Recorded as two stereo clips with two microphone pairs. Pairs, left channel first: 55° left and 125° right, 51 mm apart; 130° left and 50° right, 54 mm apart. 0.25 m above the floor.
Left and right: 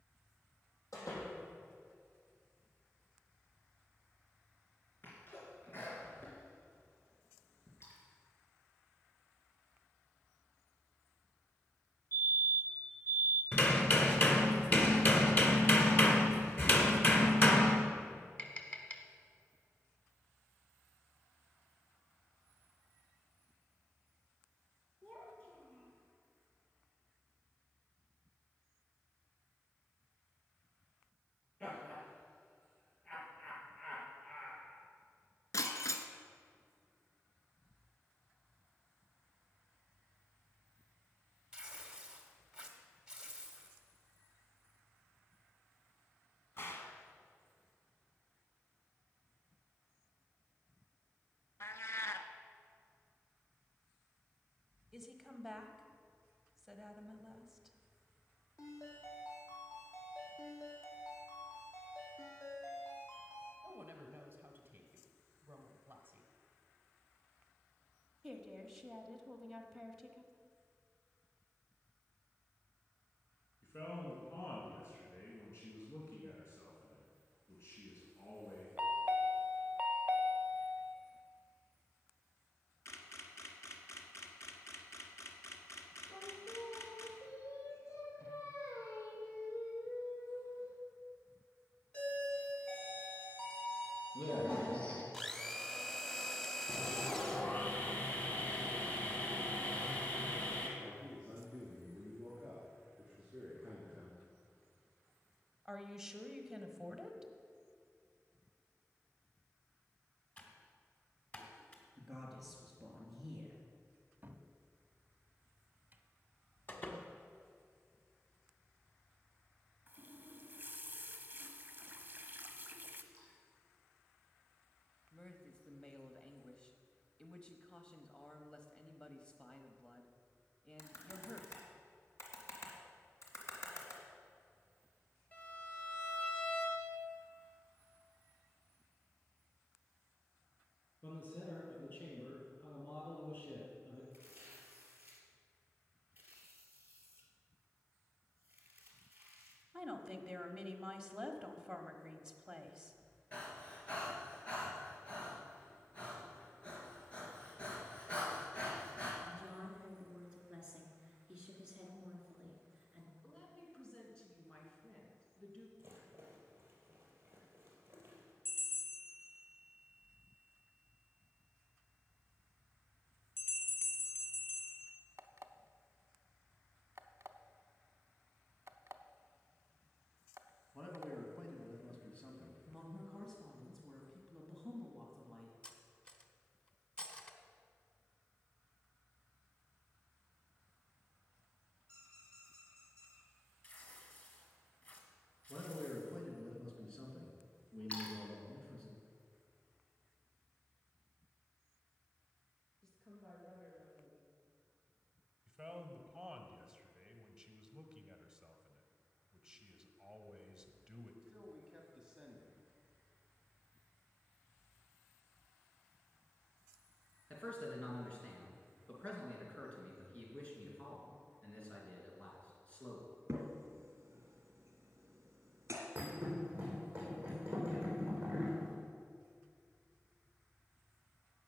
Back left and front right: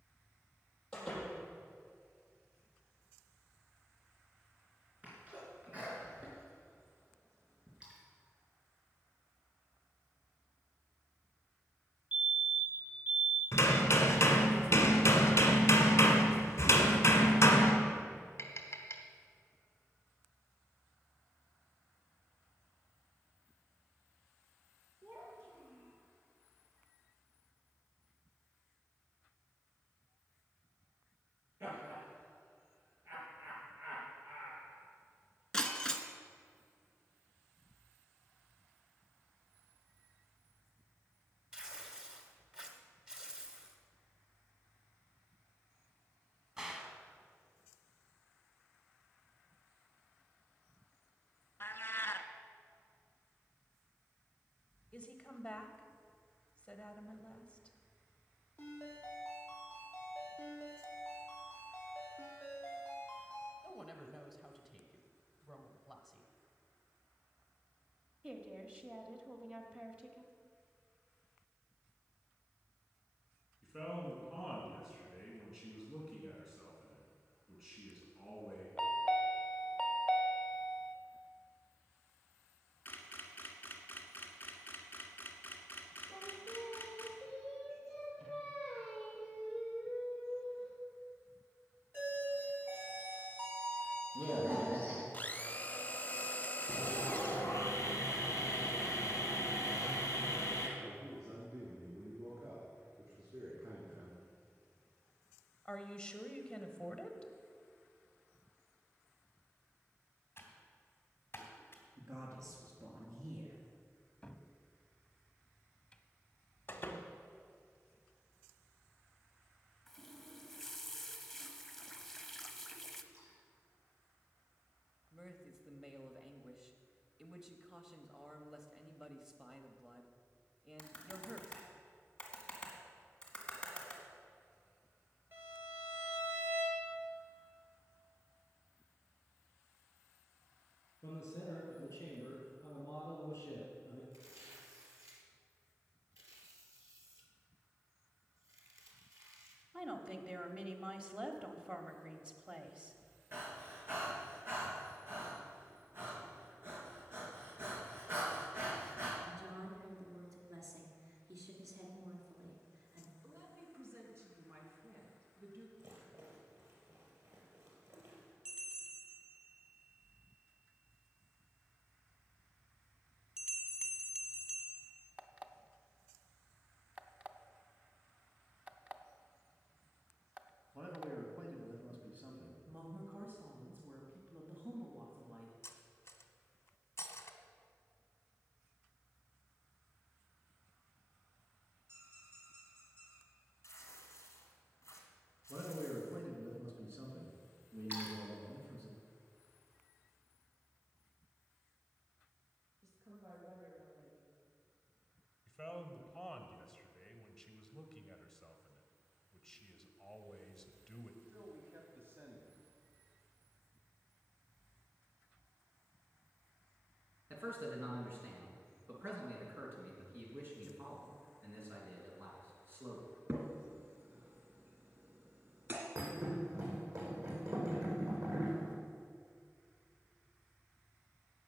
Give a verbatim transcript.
Is he come back? Said Adam at last. No one ever knows how to take you, groaned Lassie. Here, dear, she added, holding out a pair of tickets. You fell in the pond yesterday when she was looking at herself in it, which she is always. Are you sure you can afford it? The goddess was born here. Mirth is the male of anguish, in which it cautions arm lest anybody spy the blood. And you're hurt. From the center of the chamber hung a model of a ship. I don't think there are many mice left on Farmer Green's place. John heard the words of blessing. He shook his head mournfully. And let me present to you my friend, the Duke. Whatever we are acquainted with must be something. Among her correspondents were people of the humble walks of life. Whatever we are acquainted with must be something. We know all of inferences. Just come by letter. You fell in the pond yesterday when she was looking at herself in it, which she is always doing. Still, we kept descending. At first I did not understand, but presently it occurred to me that he had wished me to follow, and this I did at last, slowly.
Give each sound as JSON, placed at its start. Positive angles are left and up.
{"t": 0.9, "sound": "a door slam", "azimuth_deg": 55, "distance_m": 5.0}
{"t": 5.0, "sound": "a sneeze", "azimuth_deg": 10, "distance_m": 3.5}
{"t": 7.8, "sound": "a splash", "azimuth_deg": 20, "distance_m": 3.5}
{"t": 12.1, "sound": "a fire alarm", "azimuth_deg": 20, "distance_m": 4.5}
{"t": 13.5, "sound": "hammering", "azimuth_deg": 105, "distance_m": 1.6}
{"t": 18.4, "sound": "tapping", "azimuth_deg": 110, "distance_m": 1.2}
{"t": 25.0, "sound": "a child speaking", "azimuth_deg": -10, "distance_m": 5.0}
{"t": 31.6, "sound": "laughter", "azimuth_deg": -10, "distance_m": 5.5}
{"t": 35.5, "sound": "breaking glass", "azimuth_deg": 55, "distance_m": 1.0}
{"t": 41.5, "sound": "tearing paper", "azimuth_deg": -85, "distance_m": 1.6}
{"t": 46.6, "sound": "a gunshot", "azimuth_deg": 25, "distance_m": 1.2}
{"t": 51.6, "sound": "a cat meowing", "azimuth_deg": 90, "distance_m": 0.7}
{"t": 54.9, "sound": "a woman speaking", "azimuth_deg": 160, "distance_m": 1.1}
{"t": 58.6, "sound": "a ringtone", "azimuth_deg": 70, "distance_m": 3.5}
{"t": 63.6, "sound": "a woman speaking", "azimuth_deg": -120, "distance_m": 1.2}
{"t": 68.2, "sound": "a woman speaking", "azimuth_deg": -40, "distance_m": 1.4}
{"t": 73.6, "sound": "a man speaking", "azimuth_deg": 35, "distance_m": 2.5}
{"t": 78.8, "sound": "a chime", "azimuth_deg": -160, "distance_m": 0.9}
{"t": 82.8, "sound": "a camera shutter", "azimuth_deg": 80, "distance_m": 1.5}
{"t": 86.1, "sound": "singing", "azimuth_deg": 50, "distance_m": 2.5}
{"t": 91.9, "sound": "a doorbell", "azimuth_deg": -10, "distance_m": 3.0}
{"t": 95.1, "sound": "a blender", "azimuth_deg": 140, "distance_m": 0.6}
{"t": 96.7, "sound": "sawing", "azimuth_deg": 105, "distance_m": 2.5}
{"t": 100.8, "sound": "a man speaking", "azimuth_deg": -50, "distance_m": 3.0}
{"t": 105.7, "sound": "a woman speaking", "azimuth_deg": 170, "distance_m": 1.1}
{"t": 110.4, "sound": "typing on a keyboard", "azimuth_deg": 105, "distance_m": 2.0}
{"t": 112.0, "sound": "a man speaking", "azimuth_deg": -40, "distance_m": 4.0}
{"t": 114.2, "sound": "a cupboard door", "azimuth_deg": -165, "distance_m": 0.8}
{"t": 116.7, "sound": "a door slam", "azimuth_deg": 95, "distance_m": 1.3}
{"t": 119.9, "sound": "a running tap", "azimuth_deg": -145, "distance_m": 1.0}
{"t": 123.1, "sound": "a splash", "azimuth_deg": -85, "distance_m": 6.0}
{"t": 125.1, "sound": "a man speaking", "azimuth_deg": 15, "distance_m": 0.9}
{"t": 130.8, "sound": "typing on a keyboard", "azimuth_deg": 65, "distance_m": 1.9}
{"t": 135.3, "sound": "a violin", "azimuth_deg": -5, "distance_m": 2.5}
{"t": 141.0, "sound": "a man speaking", "azimuth_deg": 100, "distance_m": 5.0}
{"t": 144.1, "sound": "tearing paper", "azimuth_deg": -65, "distance_m": 2.5}
{"t": 149.7, "sound": "a woman speaking", "azimuth_deg": -75, "distance_m": 1.1}
{"t": 153.3, "sound": "breathing", "azimuth_deg": -10, "distance_m": 3.5}
{"t": 159.2, "sound": "a woman speaking", "azimuth_deg": -55, "distance_m": 3.0}
{"t": 163.2, "sound": "a woman speaking", "azimuth_deg": -15, "distance_m": 3.0}
{"t": 165.8, "sound": "a rattle", "azimuth_deg": -75, "distance_m": 3.0}
{"t": 168.4, "sound": "a bell", "azimuth_deg": 25, "distance_m": 1.2}
{"t": 175.2, "sound": "an alarm clock", "azimuth_deg": -110, "distance_m": 0.7}
{"t": 180.7, "sound": "a man speaking", "azimuth_deg": -5, "distance_m": 2.0}
{"t": 182.7, "sound": "a woman speaking", "azimuth_deg": -25, "distance_m": 1.7}
{"t": 185.6, "sound": "cutlery clinking", "azimuth_deg": 120, "distance_m": 1.1}
{"t": 191.9, "sound": "a squeak", "azimuth_deg": -10, "distance_m": 3.5}
{"t": 193.6, "sound": "tearing paper", "azimuth_deg": 110, "distance_m": 2.5}
{"t": 195.5, "sound": "a man speaking", "azimuth_deg": -20, "distance_m": 3.5}
{"t": 197.9, "sound": "a splash", "azimuth_deg": -5, "distance_m": 2.5}
{"t": 202.8, "sound": "a woman speaking", "azimuth_deg": -25, "distance_m": 4.0}
{"t": 205.5, "sound": "a man speaking", "azimuth_deg": -170, "distance_m": 1.2}
{"t": 211.2, "sound": "a man speaking", "azimuth_deg": -55, "distance_m": 1.5}
{"t": 217.3, "sound": "a man speaking", "azimuth_deg": -10, "distance_m": 3.5}
{"t": 223.3, "sound": "a crack", "azimuth_deg": -95, "distance_m": 2.5}
{"t": 225.9, "sound": "a thud", "azimuth_deg": -65, "distance_m": 6.0}